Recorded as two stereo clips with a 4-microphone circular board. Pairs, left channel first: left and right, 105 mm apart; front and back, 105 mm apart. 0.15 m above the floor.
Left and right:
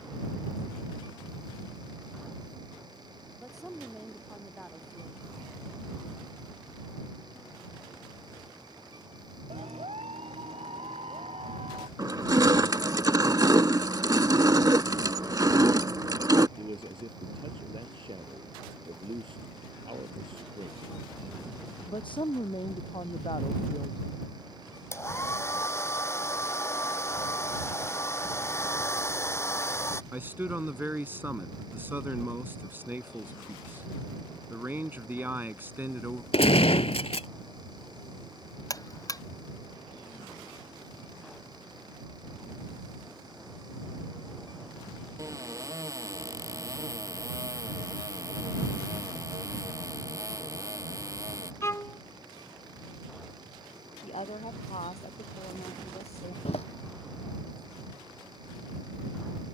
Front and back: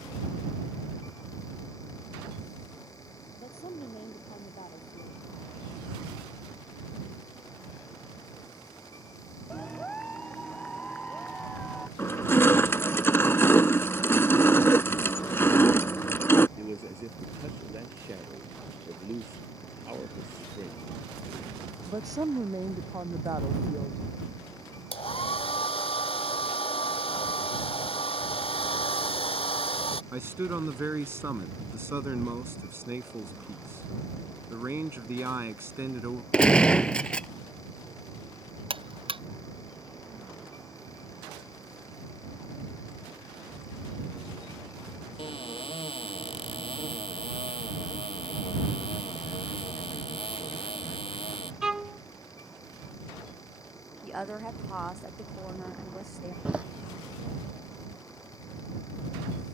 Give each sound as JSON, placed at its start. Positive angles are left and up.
{"t": 3.4, "sound": "a woman speaking", "azimuth_deg": -5}
{"t": 9.5, "sound": "a clap", "azimuth_deg": -80}
{"t": 12.0, "sound": "crushing", "azimuth_deg": -55}
{"t": 16.6, "sound": "a man speaking", "azimuth_deg": -120}
{"t": 21.9, "sound": "a woman speaking", "azimuth_deg": 125}
{"t": 24.9, "sound": "a hair dryer", "azimuth_deg": 25}
{"t": 30.1, "sound": "a man speaking", "azimuth_deg": -140}
{"t": 36.3, "sound": "a gunshot", "azimuth_deg": 80}
{"t": 38.7, "sound": "a buzzer", "azimuth_deg": 145}
{"t": 45.2, "sound": "a cupboard door", "azimuth_deg": -30}
{"t": 51.6, "sound": "a violin", "azimuth_deg": 105}
{"t": 54.0, "sound": "a woman speaking", "azimuth_deg": 90}
{"t": 56.5, "sound": "a door slam", "azimuth_deg": 100}